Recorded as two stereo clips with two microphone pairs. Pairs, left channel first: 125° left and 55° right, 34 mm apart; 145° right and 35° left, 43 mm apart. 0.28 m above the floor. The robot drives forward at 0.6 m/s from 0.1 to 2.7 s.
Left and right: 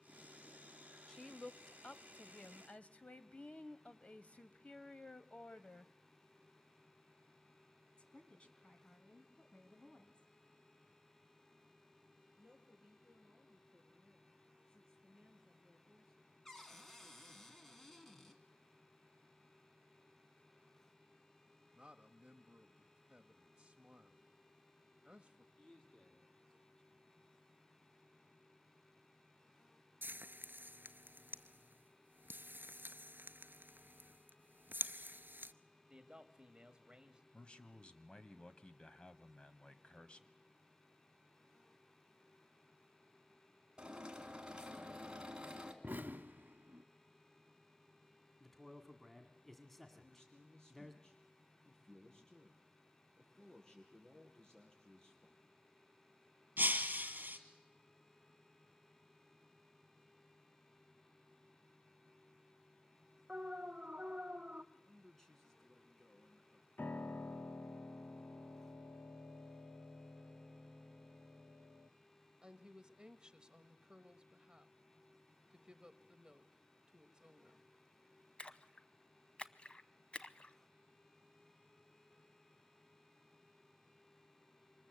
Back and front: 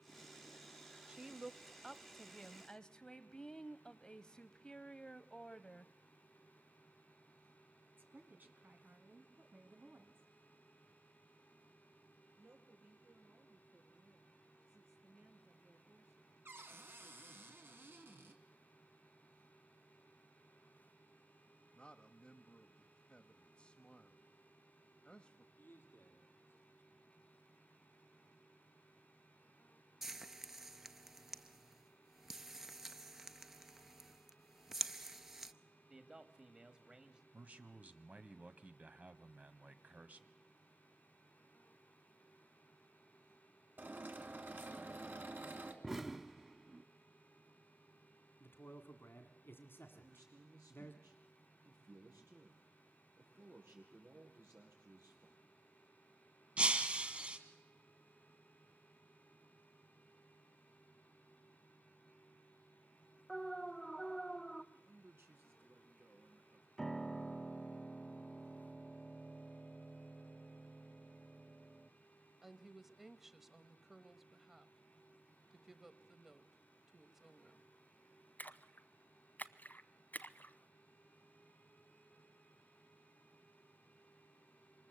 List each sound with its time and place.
1.1 s a woman speaking: 60° left, 1.0 m; by 5.9 s 150° left, 1.2 m
8.0 s a woman speaking: 70° left, 2.5 m
12.4 s a woman speaking: 45° left, 6.5 m
16.4 s a cupboard door: 40° left, 2 m
21.7 s a man speaking: 105° right, 1.0 m
25.6 s a man speaking: straight behind, 6.5 m
30.0 s frying: 45° right, 0.7 m
35.9 s a man speaking: 15° right, 1.6 m
37.3 s a man speaking: 75° left, 1.4 m
43.8 s a drill: 10° left, 2.5 m
45.8 s an explosion: 40° right, 1.1 m
48.4 s a man speaking: 155° right, 2.0 m
49.9 s a man speaking: 50° left, 6.5 m
56.6 s breaking glass: 25° right, 2 m
63.3 s an alarm: 70° right, 1.2 m
64.7 s a man speaking: 40° left, 3 m
66.8 s a piano: 130° left, 0.8 m
72.4 s a woman speaking: 35° right, 1.1 m
78.4 s a splash: 175° left, 0.9 m